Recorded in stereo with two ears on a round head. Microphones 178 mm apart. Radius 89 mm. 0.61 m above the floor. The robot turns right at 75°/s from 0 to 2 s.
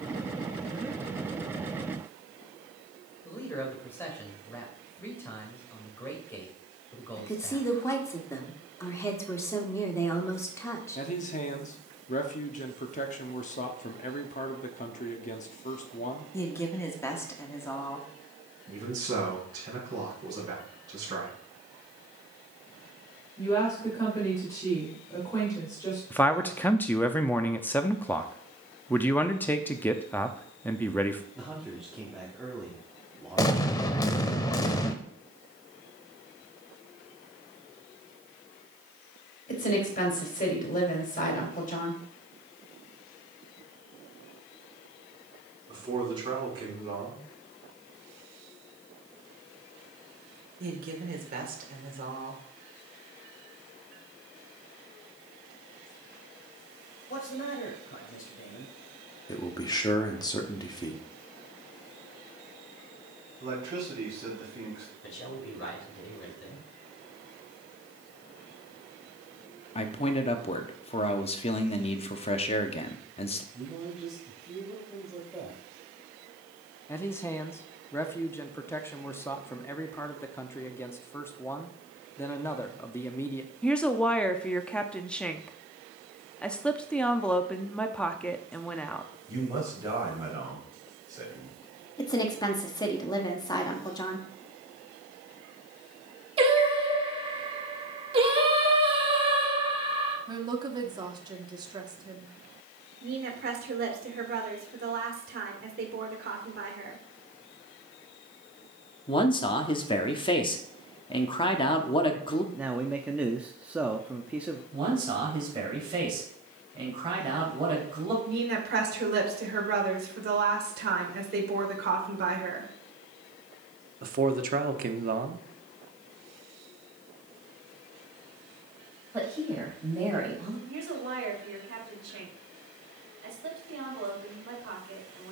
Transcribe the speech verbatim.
The leader of the procession rapped three times on the great gate with a gold I could staff. See the whites of them. Our heads were so near they almost touched. At his hands, refuge and protection were sought from every part of the country against first one. He had given his best and his all. Even so, ten o'clock was about to strike. You ask the company to tea, acquaintance just... If I were to come to you every morning at seven o'clock, would you undertake to get up and be ready for... The hunters came back early. It's an expensive city to live inside, Uncle John. Before the travel king's on. He had given his best and his all. What's the matter? Cried Mister Damon. It will be sure and certain defeat. Electricity, said the Phoenix. But shall we be right in getting rid of them? I pointed upward, for I was feeling the need for fresh air again, and s you know, just a few little things like that. At his hands, refuge and protection were sought from every part of the country against first one, then another of the immediate... Here's a wire for your Captain Schenck. I slipped the envelope in my pocket and went out. You must die, madame, said he. It's an expensive city to live inside, Uncle John. Her look of exhaustion distressed him. Nina pressed her lips to her brother's for the last time as they bore the coffin by her. One saw his very face, and cried out, what a gl- Now we make a noose, so, from a piece of... One saw his very face, and cried out, what a gl... Nina pressed her lips to her brother's for the last time as they bore the coffin by her. Before the trial came on. But here, Mary... Here's a wire for your Captain Schenck. I slipped the envelope in my pocket and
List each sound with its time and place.
3.2 s a man speaking: 10° left (ahead or behind), 2.5 m
7.2 s a woman speaking: 15° left (ahead or behind), 1.3 m
10.9 s a man speaking: 40° left (ahead or behind), 1.0 m
16.3 s a woman speaking: 15° left (ahead or behind), 1.4 m
18.7 s a man speaking: 20° right (ahead or behind), 4.5 m
23.4 s a woman speaking: 15° left (ahead or behind), 2.5 m
26.1 s a man speaking: 10° left (ahead or behind), 0.6 m
31.4 s a man speaking: centre (ahead or behind), 1.4 m
33.4 s an explosion: 20° left (ahead or behind), 0.6 m
39.5 s a woman speaking: 40° left (ahead or behind), 2.5 m
45.7 s a man speaking: 25° right (ahead or behind), 5 m
50.6 s a woman speaking: 45° right (ahead or behind), 2 m
57.1 s a man speaking: 40° left (ahead or behind), 3 m
59.3 s a man speaking: 20° left (ahead or behind), 1.1 m
63.4 s a man speaking: 25° right (ahead or behind), 5.5 m
65.0 s a man speaking: 65° left (ahead or behind), 5 m
69.8 s a man speaking: 30° left (ahead or behind), 0.8 m
73.5 s a man speaking: centre (ahead or behind), 2 m
76.9 s a man speaking: 15° left (ahead or behind), 0.8 m
83.6 s a woman speaking: 5° left (ahead or behind), 0.7 m
89.3 s a man speaking: 20° right (ahead or behind), 4 m
92.0 s a woman speaking: 20° left (ahead or behind), 1.1 m
96.4 s singing: 30° right (ahead or behind), 1.4 m
100.3 s a woman speaking: 20° right (ahead or behind), 1.2 m
103.0 s a woman speaking: 55° right (ahead or behind), 1.8 m
109.1 s a man speaking: 25° left (ahead or behind), 0.9 m
112.5 s a man speaking: 5° right (ahead or behind), 0.6 m
114.7 s a man speaking: 25° right (ahead or behind), 2.5 m
118.2 s a woman speaking: 50° right (ahead or behind), 1.9 m
124.0 s a man speaking: 45° right (ahead or behind), 0.9 m
129.1 s a woman speaking: 10° right (ahead or behind), 4 m
130.7 s a woman speaking: 60° right (ahead or behind), 3.5 m